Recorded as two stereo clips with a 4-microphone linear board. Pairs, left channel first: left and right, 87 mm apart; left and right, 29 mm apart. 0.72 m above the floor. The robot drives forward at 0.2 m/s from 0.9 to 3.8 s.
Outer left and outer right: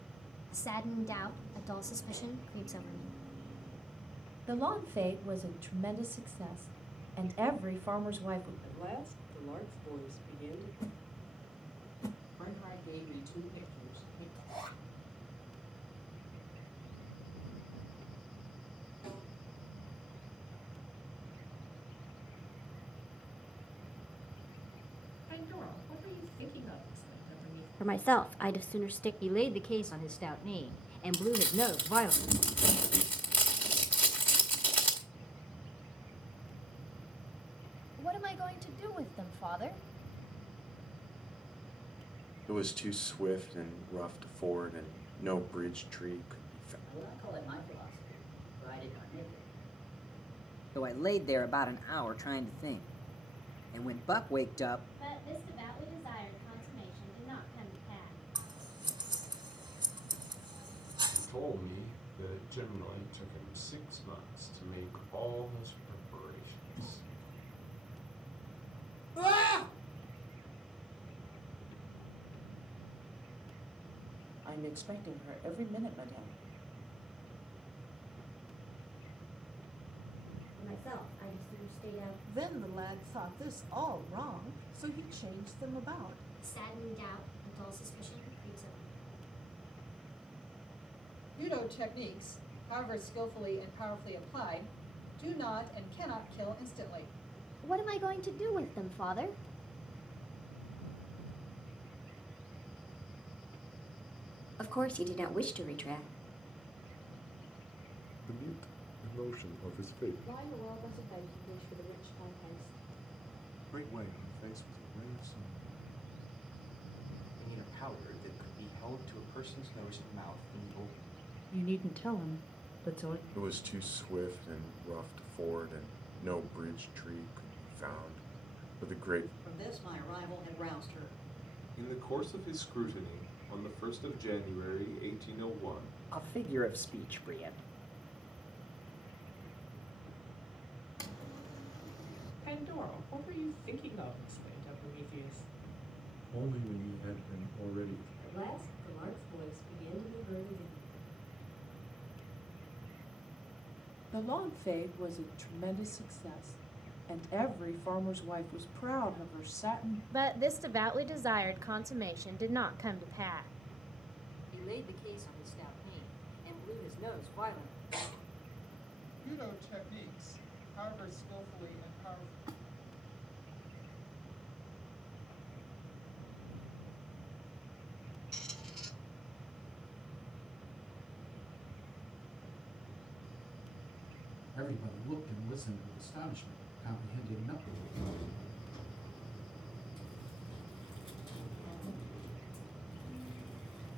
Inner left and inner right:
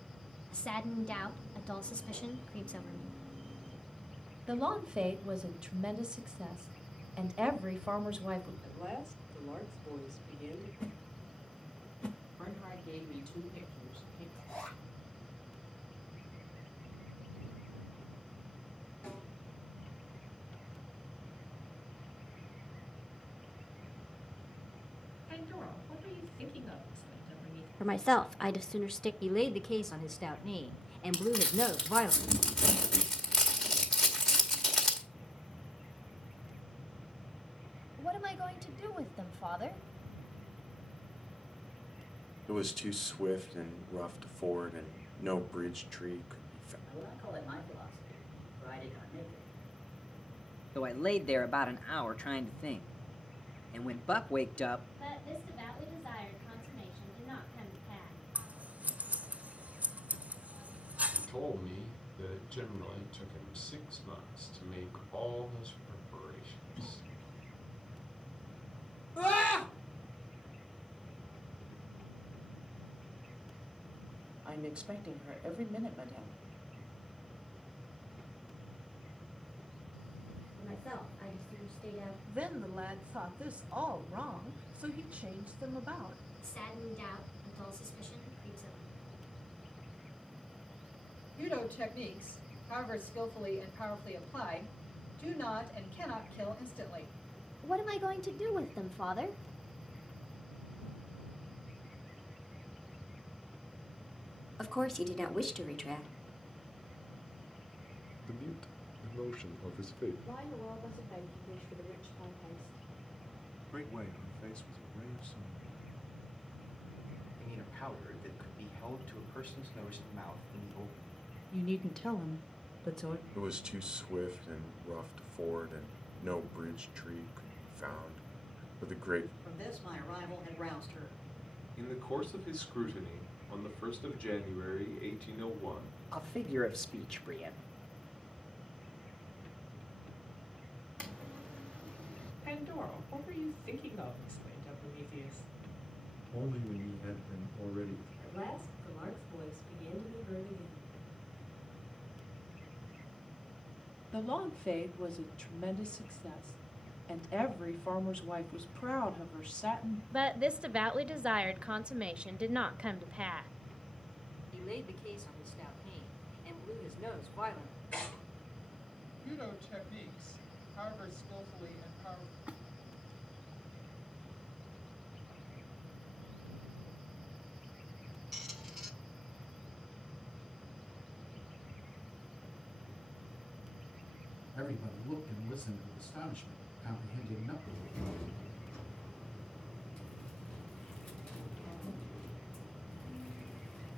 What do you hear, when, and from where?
0.5 s a woman speaking: 35° left (ahead or behind), 1.0 m; by 3.2 s 45° left (ahead or behind), 0.8 m
4.5 s a woman speaking: 25° right (ahead or behind), 1.2 m
8.6 s a woman speaking: 20° left (ahead or behind), 2.5 m
10.8 s a whoosh: 40° left (ahead or behind), 0.9 m
12.4 s a woman speaking: 35° left (ahead or behind), 2.5 m
14.3 s a zipper: 60° left (ahead or behind), 6 m
19.0 s a snare drum: 70° left (ahead or behind), 6.5 m
25.3 s a woman speaking: 40° left (ahead or behind), 3.5 m
27.8 s a woman speaking: 20° left (ahead or behind), 0.5 m
29.2 s a woman speaking: 10° left (ahead or behind), 0.6 m
31.1 s crumpling: 20° left (ahead or behind), 2 m
38.0 s a woman speaking: centre (ahead or behind), 0.7 m
42.5 s a man speaking: 10° left (ahead or behind), 1.4 m
46.9 s a man speaking: 70° left (ahead or behind), 5.5 m
50.8 s a man speaking: 40° left (ahead or behind), 0.6 m
55.0 s a woman speaking: 50° left (ahead or behind), 5.5 m
58.4 s scissors: 55° right (ahead or behind), 1.1 m
61.1 s a man speaking: 35° left (ahead or behind), 5.5 m
66.8 s a cough: 45° left (ahead or behind), 3.5 m
69.2 s a scream: 70° left (ahead or behind), 2.5 m
74.5 s a woman speaking: 25° right (ahead or behind), 1.4 m
80.6 s a woman speaking: 30° left (ahead or behind), 3 m
82.3 s a woman speaking: 40° right (ahead or behind), 1.0 m
86.4 s a woman speaking: 60° left (ahead or behind), 6 m
91.4 s a woman speaking: 75° left (ahead or behind), 2.5 m
97.6 s a woman speaking: 10° left (ahead or behind), 0.7 m
104.6 s a woman speaking: 15° left (ahead or behind), 1.2 m
108.2 s a man speaking: 30° left (ahead or behind), 0.7 m
110.2 s a woman speaking: 65° left (ahead or behind), 2 m
113.7 s a man speaking: 45° left (ahead or behind), 1.2 m
117.4 s a man speaking: 65° left (ahead or behind), 2.5 m
121.5 s a woman speaking: 15° left (ahead or behind), 0.8 m
123.3 s a man speaking: 20° right (ahead or behind), 0.7 m
129.4 s a man speaking: 75° left (ahead or behind), 5 m
131.8 s a man speaking: 45° left (ahead or behind), 2 m
136.1 s a man speaking: 25° left (ahead or behind), 1.3 m
141.0 s footsteps: 40° left (ahead or behind), 1.9 m; by 142.3 s 50° left (ahead or behind), 1.3 m
142.4 s a woman speaking: 70° left (ahead or behind), 3.5 m
146.3 s a man speaking: 70° left (ahead or behind), 3.5 m
148.2 s a woman speaking: 75° left (ahead or behind), 6.5 m
154.1 s a woman speaking: 35° left (ahead or behind), 1.3 m
160.1 s a woman speaking: 40° right (ahead or behind), 0.5 m
164.5 s a woman speaking: 50° left (ahead or behind), 1.5 m
167.9 s tearing paper: 65° left (ahead or behind), 5.5 m
169.2 s a woman speaking: 40° left (ahead or behind), 2.0 m
172.5 s a splash: 40° right (ahead or behind), 1.4 m
178.3 s a squeak: 5° left (ahead or behind), 1.0 m
184.6 s a man speaking: 55° left (ahead or behind), 6 m
187.7 s a cupboard door: 60° left (ahead or behind), 4 m